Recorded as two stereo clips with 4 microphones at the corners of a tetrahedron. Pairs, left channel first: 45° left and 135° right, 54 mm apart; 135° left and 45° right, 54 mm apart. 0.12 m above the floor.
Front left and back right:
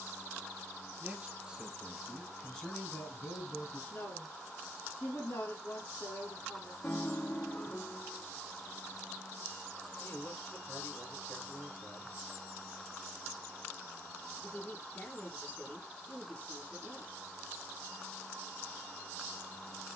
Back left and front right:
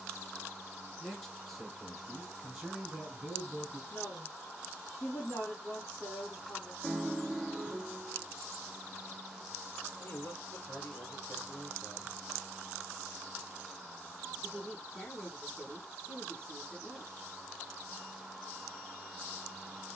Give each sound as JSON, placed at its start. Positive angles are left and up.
{"t": 1.0, "sound": "a man speaking", "azimuth_deg": -145, "distance_m": 1.8}
{"t": 3.9, "sound": "a woman speaking", "azimuth_deg": 65, "distance_m": 3.0}
{"t": 6.8, "sound": "a piano", "azimuth_deg": 40, "distance_m": 0.6}
{"t": 10.0, "sound": "a man speaking", "azimuth_deg": 90, "distance_m": 2.5}
{"t": 14.4, "sound": "a woman speaking", "azimuth_deg": 75, "distance_m": 2.0}